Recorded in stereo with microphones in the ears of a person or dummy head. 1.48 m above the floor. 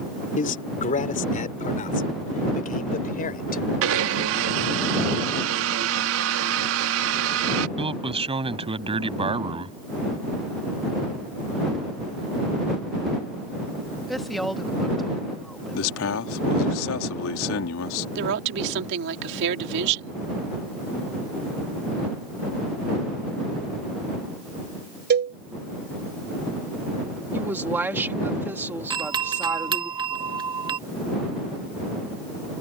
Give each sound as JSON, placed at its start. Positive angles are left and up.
{"t": 0.4, "sound": "a man speaking", "side_deg": 40}
{"t": 3.8, "sound": "a blender", "side_deg": -75}
{"t": 7.8, "sound": "a man speaking", "side_deg": -25}
{"t": 14.1, "sound": "a woman speaking", "side_deg": 5}
{"t": 15.7, "sound": "a man speaking", "side_deg": 80}
{"t": 18.1, "sound": "a woman speaking", "side_deg": -65}
{"t": 25.1, "sound": "a cowbell", "side_deg": -50}
{"t": 27.3, "sound": "a woman speaking", "side_deg": -10}
{"t": 28.9, "sound": "a doorbell", "side_deg": -20}